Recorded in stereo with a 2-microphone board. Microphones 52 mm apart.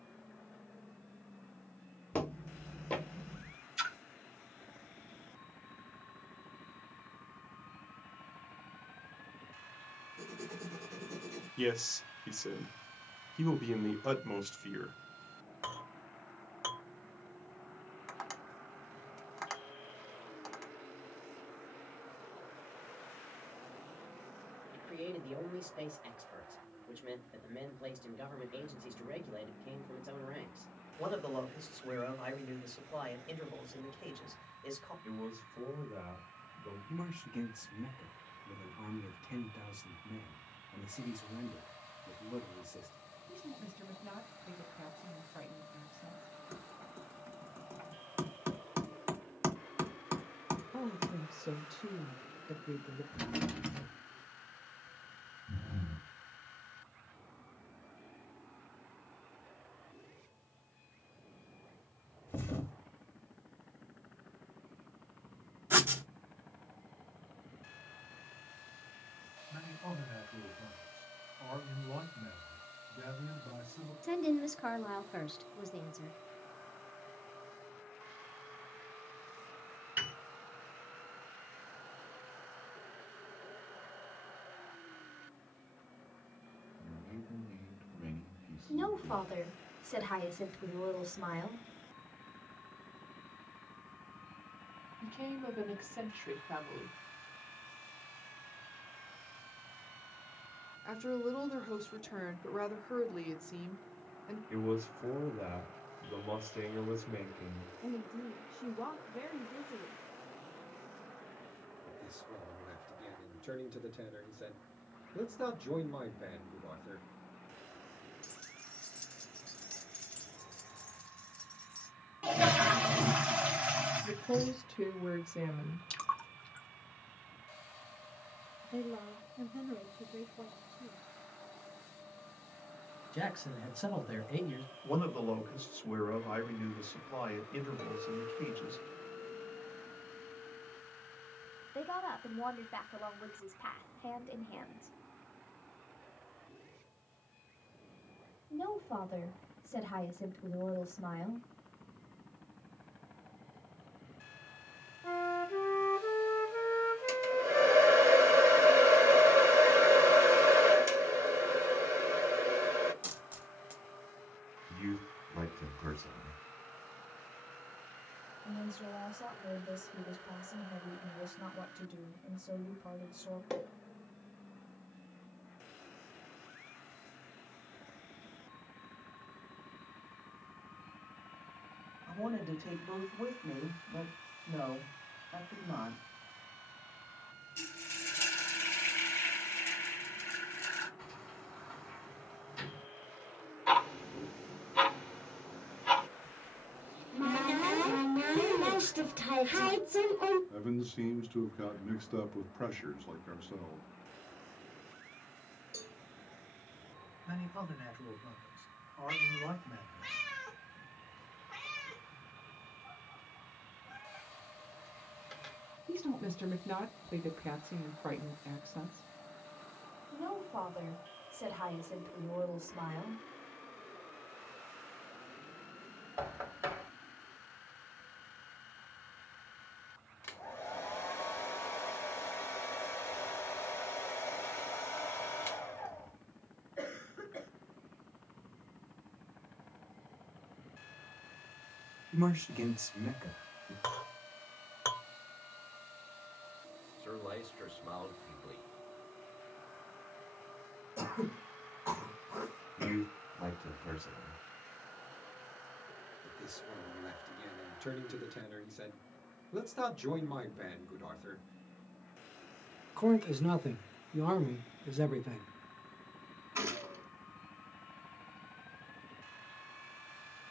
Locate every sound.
2.1 s footsteps: 30° left (ahead or behind), 0.8 m; by 3.5 s 20° left (ahead or behind), 0.9 m
3.8 s a splash: 10° right (ahead or behind), 1.1 m
10.2 s writing: 70° right (ahead or behind), 0.8 m
11.6 s a man speaking: 5° right (ahead or behind), 0.6 m
15.6 s a clink: 65° right (ahead or behind), 1.0 m
18.1 s tapping: 5° left (ahead or behind), 0.8 m
24.7 s a man speaking: 25° right (ahead or behind), 1.4 m
31.0 s a man speaking: 10° left (ahead or behind), 1.3 m
35.0 s a man speaking: 35° right (ahead or behind), 1.4 m
36.9 s a man speaking: 15° right (ahead or behind), 0.8 m
43.3 s a woman speaking: 20° right (ahead or behind), 1.5 m
46.5 s typing on a keyboard: 55° right (ahead or behind), 0.7 m
50.7 s a woman speaking: 10° right (ahead or behind), 0.6 m
53.1 s a rattle: 20° right (ahead or behind), 0.5 m
55.5 s breathing: 65° right (ahead or behind), 1.4 m
62.3 s a thud: 50° left (ahead or behind), 0.6 m
65.7 s writing: 45° right (ahead or behind), 0.6 m
69.5 s a man speaking: 50° right (ahead or behind), 1.6 m
74.0 s a woman speaking: 5° left (ahead or behind), 0.5 m
80.0 s a piano: 35° right (ahead or behind), 1.4 m
86.8 s a man speaking: 15° right (ahead or behind), 0.7 m
88.7 s a woman speaking: 15° left (ahead or behind), 1.3 m
95.0 s a woman speaking: 35° right (ahead or behind), 1.1 m
100.8 s a woman speaking: 15° left (ahead or behind), 0.6 m
104.5 s a man speaking: 50° right (ahead or behind), 1.6 m
107.8 s a woman speaking: 5° left (ahead or behind), 0.5 m
111.9 s a man speaking: 15° right (ahead or behind), 1.1 m
118.2 s keys jangling: 20° left (ahead or behind), 0.6 m
122.2 s a toilet flushing: 25° right (ahead or behind), 0.5 m
124.0 s a woman speaking: 15° right (ahead or behind), 0.5 m
125.9 s a splash: 20° left (ahead or behind), 0.5 m
128.6 s a woman speaking: 25° right (ahead or behind), 0.8 m
133.1 s a man speaking: 15° left (ahead or behind), 0.9 m
134.8 s a man speaking: 30° left (ahead or behind), 1.0 m
137.8 s a clink: 45° right (ahead or behind), 0.9 m
141.8 s a woman speaking: 45° left (ahead or behind), 0.5 m
148.5 s a woman speaking: 50° left (ahead or behind), 0.9 m
155.0 s a flute: 35° left (ahead or behind), 0.6 m
157.1 s a hair dryer: 85° right, 1.1 m
163.0 s a dropped coin: 35° right (ahead or behind), 0.6 m
164.7 s a man speaking: 65° right (ahead or behind), 1.5 m
168.4 s a woman speaking: 20° right (ahead or behind), 1.4 m
173.5 s a pop: 5° left (ahead or behind), 1.0 m
182.1 s a woman speaking: 50° right (ahead or behind), 1.2 m
187.6 s frying: 55° left (ahead or behind), 0.9 m
191.0 s a sliding door: 15° left (ahead or behind), 1.1 m
193.7 s ticking: 15° left (ahead or behind), 0.8 m
196.2 s a cupboard door: 30° right (ahead or behind), 0.8 m
200.5 s a man speaking: 15° right (ahead or behind), 0.5 m
205.7 s a cowbell: 60° right (ahead or behind), 1.1 m
207.2 s a man speaking: 40° right (ahead or behind), 1.4 m
209.1 s a cat meowing: centre (ahead or behind), 0.5 m
215.9 s a woman speaking: 40° right (ahead or behind), 0.8 m
220.1 s a woman speaking: 55° right (ahead or behind), 1.4 m
226.2 s knocking: 65° right (ahead or behind), 1.3 m
230.2 s a hair dryer: 55° left (ahead or behind), 0.6 m
236.8 s a cough: 30° left (ahead or behind), 0.7 m
242.1 s a man speaking: 60° right (ahead or behind), 0.9 m
243.8 s a clink: 85° left, 0.8 m
247.0 s a man speaking: 10° left (ahead or behind), 1.4 m
251.0 s throat clearing: 55° right (ahead or behind), 1.5 m
252.8 s a man speaking: 25° right (ahead or behind), 1.5 m
256.2 s a man speaking: 10° right (ahead or behind), 0.8 m
263.0 s a man speaking: 20° right (ahead or behind), 0.5 m
266.6 s a gunshot: 60° right (ahead or behind), 1.0 m